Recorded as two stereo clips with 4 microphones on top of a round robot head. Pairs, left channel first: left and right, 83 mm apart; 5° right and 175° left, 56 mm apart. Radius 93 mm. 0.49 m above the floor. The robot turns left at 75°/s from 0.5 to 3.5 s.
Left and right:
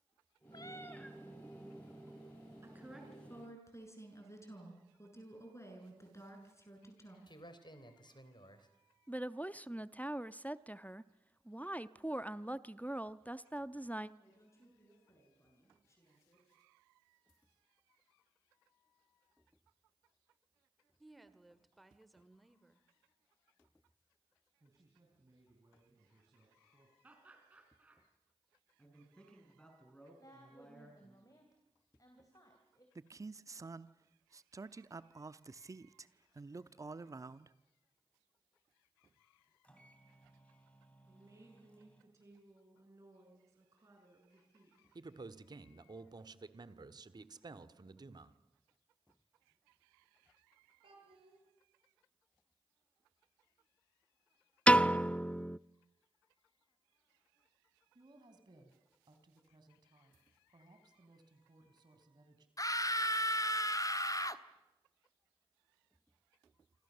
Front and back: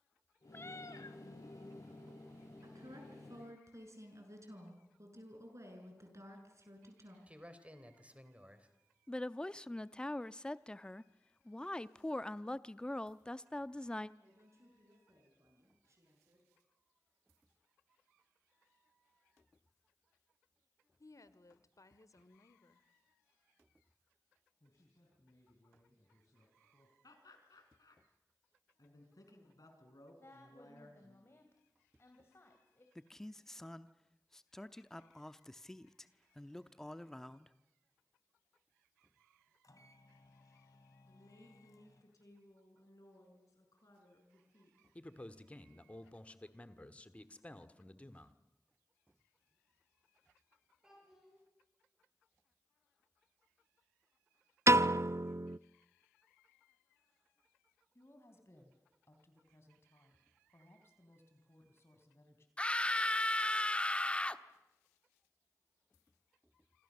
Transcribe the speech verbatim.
A correct forward placing of the tone will do away with the dark, throaty tone. She rushed in at the swing doors. But a voice from the tower said to her, "Why, poor unlucky girl, dost thou design..." He had lived by his own labor. And she sent the maid away and herself. I've been thinking about the rope and the wire. And besides, the king's son started up off the seat and looked all around. He proposed again that all Bolshevik members should be expelled from the Duma. Fuel has been, up to the present time, perhaps the most important source of energy.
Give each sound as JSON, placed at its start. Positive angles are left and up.
{"t": 0.5, "sound": "a cat meowing", "azimuth_deg": 50, "distance_m": 1.9}
{"t": 2.6, "sound": "a woman speaking", "azimuth_deg": -150, "distance_m": 7.0}
{"t": 7.3, "sound": "a man speaking", "azimuth_deg": 110, "distance_m": 3.5}
{"t": 9.1, "sound": "a woman speaking", "azimuth_deg": 45, "distance_m": 0.7}
{"t": 14.2, "sound": "a woman speaking", "azimuth_deg": 145, "distance_m": 10.0}
{"t": 21.0, "sound": "a woman speaking", "azimuth_deg": 0, "distance_m": 1.6}
{"t": 24.6, "sound": "a man speaking", "azimuth_deg": -35, "distance_m": 5.0}
{"t": 27.0, "sound": "laughter", "azimuth_deg": -15, "distance_m": 5.0}
{"t": 28.8, "sound": "a man speaking", "azimuth_deg": 10, "distance_m": 6.0}
{"t": 30.2, "sound": "a woman speaking", "azimuth_deg": 40, "distance_m": 3.0}
{"t": 33.0, "sound": "a man speaking", "azimuth_deg": -80, "distance_m": 0.9}
{"t": 39.6, "sound": "a microwave", "azimuth_deg": 15, "distance_m": 3.0}
{"t": 41.0, "sound": "a woman speaking", "azimuth_deg": -35, "distance_m": 6.5}
{"t": 45.0, "sound": "a man speaking", "azimuth_deg": -65, "distance_m": 1.6}
{"t": 50.8, "sound": "a child speaking", "azimuth_deg": -100, "distance_m": 8.0}
{"t": 54.7, "sound": "a piano", "azimuth_deg": 165, "distance_m": 0.6}
{"t": 58.0, "sound": "a woman speaking", "azimuth_deg": -50, "distance_m": 4.0}
{"t": 62.6, "sound": "a scream", "azimuth_deg": 60, "distance_m": 1.5}